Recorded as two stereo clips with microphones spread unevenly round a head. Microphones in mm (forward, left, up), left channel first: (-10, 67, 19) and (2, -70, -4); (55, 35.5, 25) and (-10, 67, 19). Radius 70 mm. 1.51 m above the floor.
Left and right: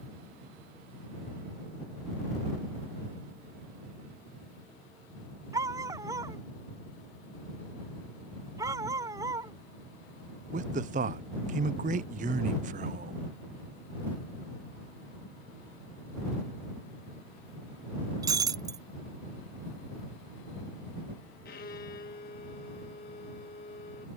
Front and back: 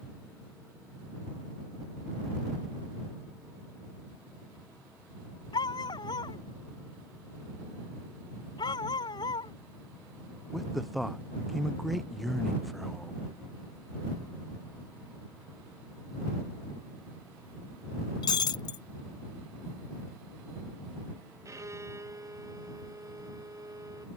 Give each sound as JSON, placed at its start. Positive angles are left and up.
{"t": 5.5, "sound": "a dog barking", "azimuth_deg": -15}
{"t": 10.5, "sound": "a man speaking", "azimuth_deg": -115}
{"t": 18.2, "sound": "breaking glass", "azimuth_deg": -20}
{"t": 21.4, "sound": "a violin", "azimuth_deg": 115}